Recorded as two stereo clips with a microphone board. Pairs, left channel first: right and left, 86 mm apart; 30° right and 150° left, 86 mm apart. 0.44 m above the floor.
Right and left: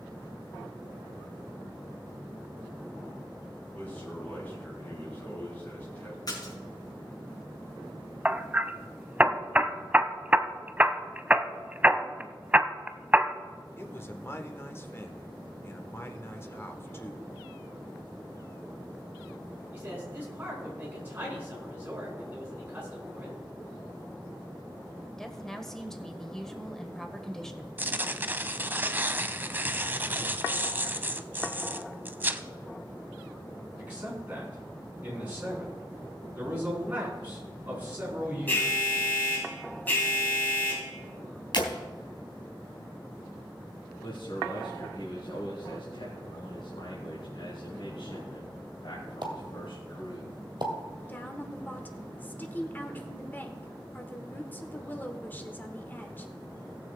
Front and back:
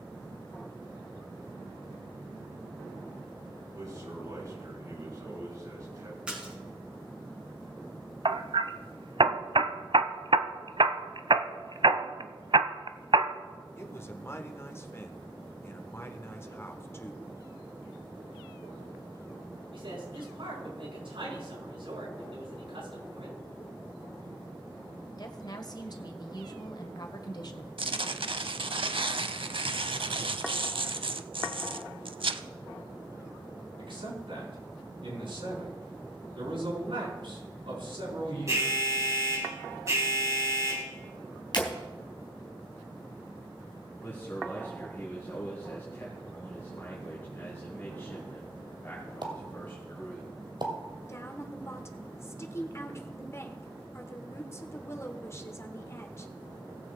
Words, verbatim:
With Sir Leicester, he was always as technical. It was a mighty nice family and a mighty nice house, too. He says this park would make a tidy summer resort when there was any custom for it. Death now seemed to be the usual and proper condition. Except that, in the seventh, there was a lapse of several years. With Sir Leicester, he was always as technical in his language as a midshipman back on his first cruise. Down on the bottom, sticking out from the bank, are the roots of the willow bushes on the edge.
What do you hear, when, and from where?
3.7 s a man speaking: 160° right, 5.5 m
6.3 s a splash: 130° right, 5 m
8.2 s hammering: 160° left, 0.6 m
13.8 s a man speaking: 60° right, 1.1 m
19.7 s a man speaking: 155° left, 5.5 m
25.2 s a woman speaking: 5° right, 1.5 m
27.8 s tearing paper: 155° left, 0.5 m
33.8 s a man speaking: 160° left, 5.5 m
38.5 s an alarm: 155° right, 4 m
41.5 s breaking glass: 65° right, 3 m
44.0 s a man speaking: 95° right, 2.5 m
49.2 s a pop: 120° left, 2 m
51.1 s a woman speaking: 45° right, 1.2 m